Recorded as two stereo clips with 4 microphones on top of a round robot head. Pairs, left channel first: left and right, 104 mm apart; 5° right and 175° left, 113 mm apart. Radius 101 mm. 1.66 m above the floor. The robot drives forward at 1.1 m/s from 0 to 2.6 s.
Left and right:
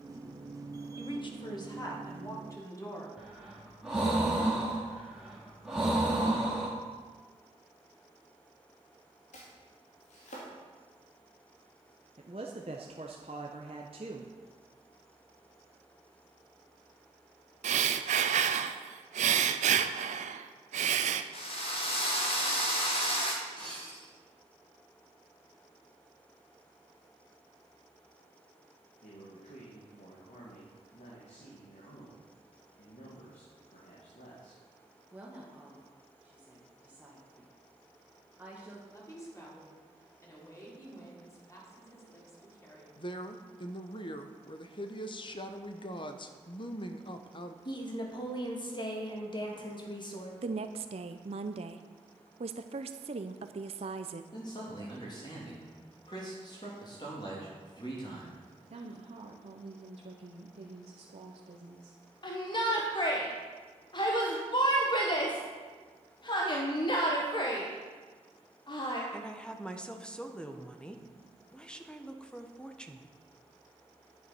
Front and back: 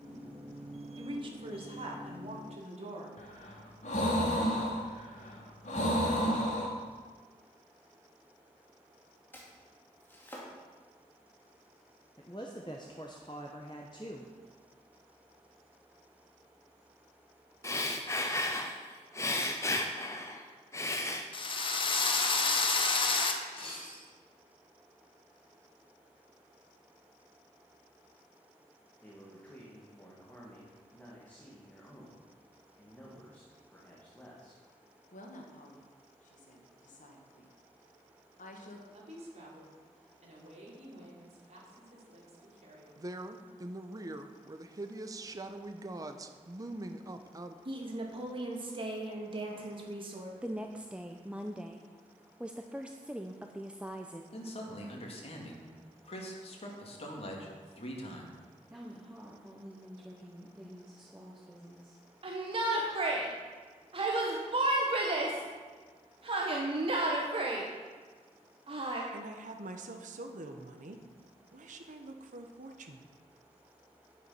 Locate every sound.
1.0 s a woman speaking: 125° left, 2 m; by 3.1 s 150° left, 3.5 m
3.2 s breathing: 5° right, 1.5 m
9.3 s chopping: 70° left, 2.5 m
12.2 s a man speaking: 60° right, 0.7 m
17.6 s breathing: 75° right, 0.5 m
21.3 s a drill: 40° left, 1.1 m
23.4 s a dropped coin: 30° left, 3.5 m
29.0 s a man speaking: 75° left, 2.5 m
35.1 s a woman speaking: 10° right, 2.0 m
38.9 s a woman speaking: 150° left, 4 m
43.0 s a woman speaking: 125° left, 0.8 m
47.6 s a woman speaking: 135° left, 2.5 m
50.4 s a woman speaking: 100° right, 0.6 m
54.3 s a man speaking: 30° left, 2.5 m
58.7 s a woman speaking: 100° right, 1.2 m
62.2 s a shout: 135° left, 1.4 m
69.1 s a woman speaking: 170° left, 1.0 m